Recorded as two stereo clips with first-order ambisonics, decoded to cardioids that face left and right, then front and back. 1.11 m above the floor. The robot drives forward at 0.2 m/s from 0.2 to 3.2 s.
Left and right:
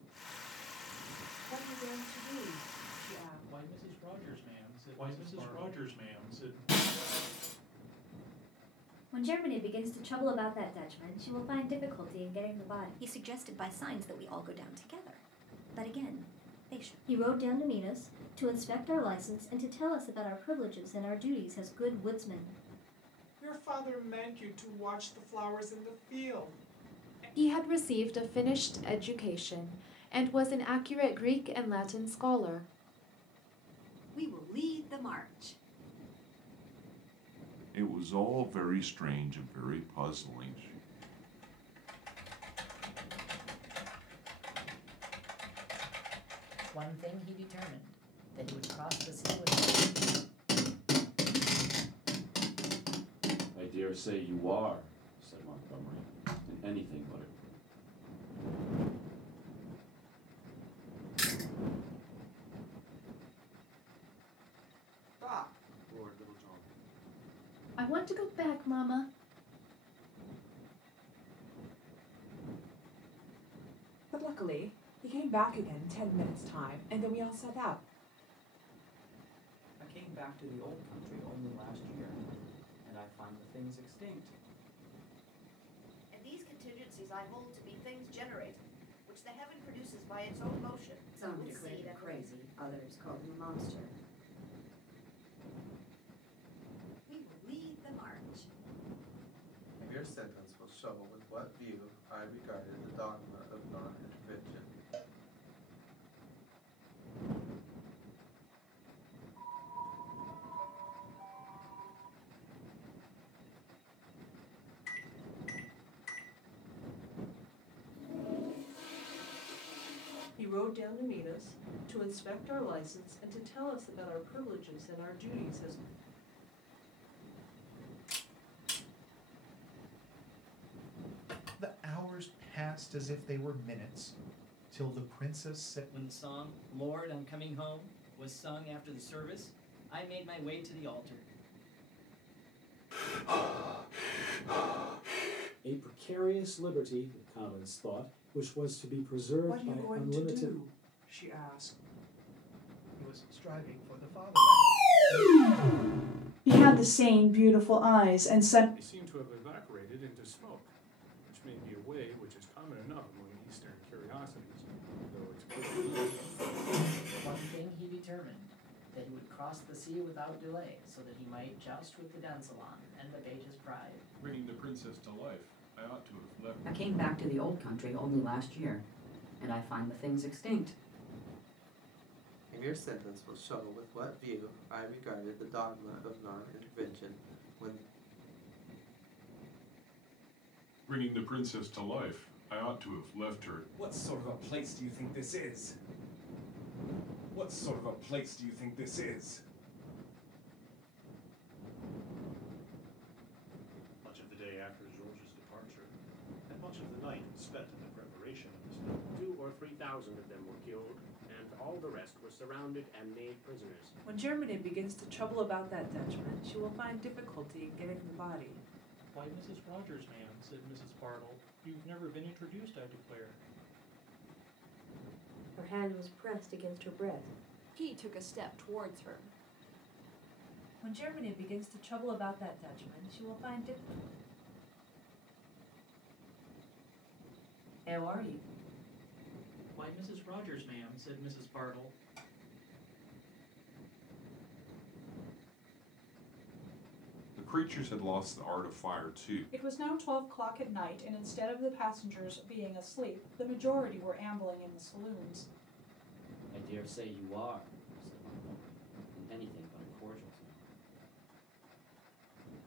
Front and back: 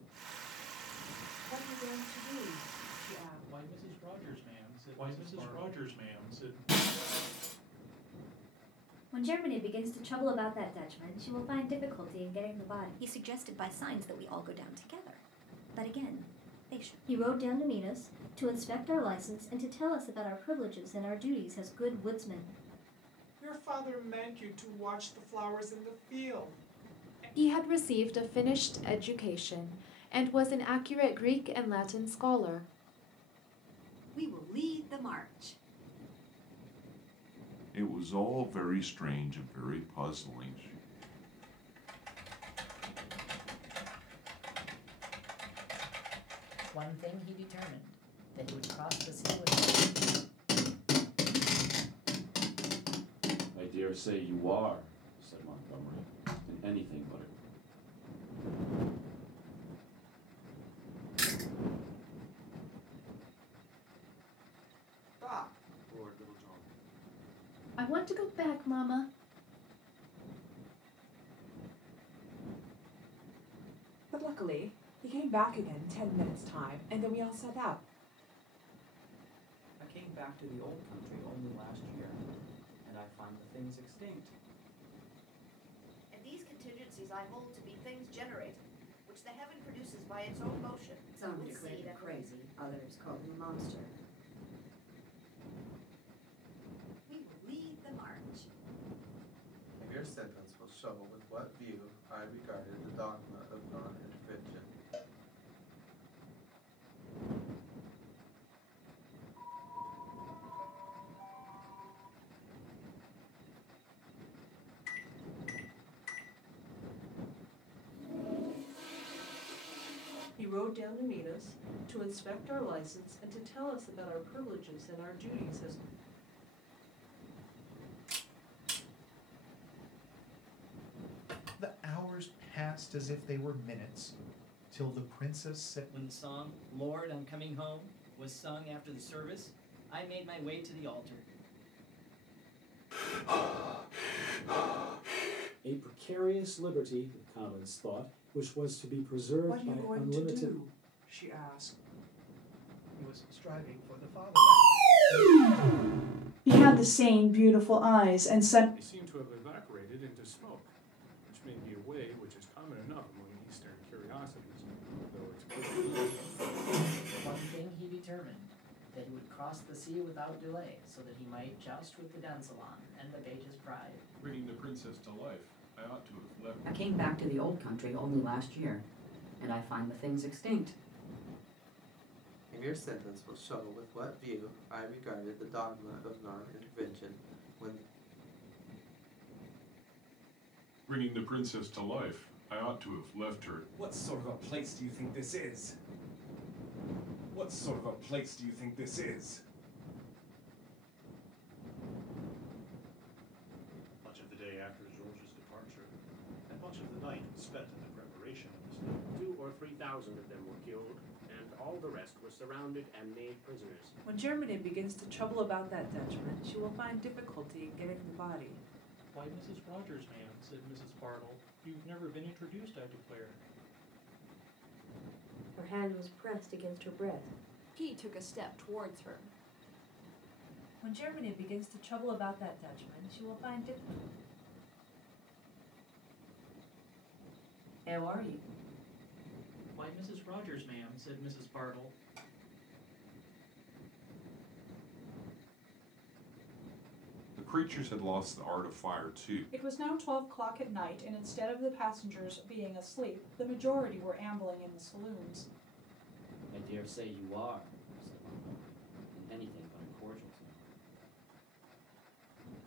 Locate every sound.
1.5 s a woman speaking: 140° left, 2.5 m; by 3.4 s 145° left, 3 m
3.5 s a man speaking: 120° left, 1.6 m
5.0 s a man speaking: 175° left, 1.4 m
6.7 s breaking glass: 100° left, 1.7 m
9.1 s a woman speaking: 85° left, 0.9 m
13.0 s a woman speaking: 165° right, 0.7 m
17.1 s a woman speaking: 100° left, 1.7 m
23.4 s a woman speaking: 120° left, 1.9 m
27.4 s a woman speaking: 30° left, 0.5 m
34.1 s a woman speaking: 130° left, 2 m
37.7 s a man speaking: 75° right, 0.5 m
40.9 s typing on a keyboard: 130° left, 3 m
46.7 s a man speaking: straight ahead, 0.7 m
48.5 s tape being pulled: 35° left, 0.7 m
53.5 s a man speaking: 160° right, 0.7 m
56.3 s knocking: 115° right, 1.2 m
61.2 s chewing: 155° left, 2.5 m
65.2 s a man speaking: 110° right, 0.9 m
67.8 s a woman speaking: 55° left, 0.6 m
74.1 s a woman speaking: 140° left, 2 m
79.8 s a man speaking: 165° left, 1.6 m
86.1 s a woman speaking: 115° left, 1.9 m
91.2 s a woman speaking: 155° left, 2.5 m
97.1 s a woman speaking: 150° left, 1.9 m
99.8 s a man speaking: 125° left, 2.0 m
104.9 s a cowbell: 105° right, 0.9 m
109.4 s a piano: 165° left, 1.9 m
114.9 s a microwave: 45° left, 0.9 m
117.9 s a toilet flushing: 110° left, 1.0 m
120.4 s a woman speaking: 105° left, 1.4 m
125.8 s a camera shutter: 135° left, 2.5 m
131.6 s a man speaking: 5° right, 0.7 m
135.9 s a man speaking: 140° left, 1.0 m
142.9 s breathing: 50° left, 0.7 m
145.6 s a man speaking: 135° left, 1.7 m
149.5 s a woman speaking: 150° left, 1.9 m
153.0 s a man speaking: 135° left, 3 m
154.3 s crushing: 160° left, 0.6 m
156.5 s a woman speaking: 80° left, 0.8 m
158.7 s a man speaking: 145° right, 0.8 m
165.5 s a sliding door: 145° left, 3 m
167.2 s a man speaking: 70° left, 1.2 m
174.2 s a man speaking: 115° right, 1.1 m
176.7 s a man speaking: 155° left, 1.8 m
182.5 s a man speaking: 110° right, 0.9 m
186.8 s a zipper: 135° left, 2 m
190.9 s a man speaking: 130° left, 1.5 m
193.8 s a man speaking: 115° left, 1.6 m
197.3 s a man speaking: 95° left, 0.8 m
204.0 s a man speaking: 115° left, 2.5 m
209.2 s a man speaking: 135° left, 2.5 m
214.1 s a woman speaking: 160° right, 0.9 m
219.1 s a man speaking: 120° right, 0.9 m
225.6 s a woman speaking: 140° right, 0.9 m
227.8 s a woman speaking: 105° right, 0.5 m
230.8 s a woman speaking: 30° left, 1.0 m
233.9 s a cupboard door: 105° left, 1.8 m
237.9 s a woman speaking: 145° left, 2.5 m
239.8 s a man speaking: 115° left, 2.5 m
242.2 s tapping: 150° left, 1.9 m
247.4 s a man speaking: 135° left, 0.6 m
249.5 s a woman speaking: 105° left, 1.9 m
256.5 s a man speaking: 140° left, 2 m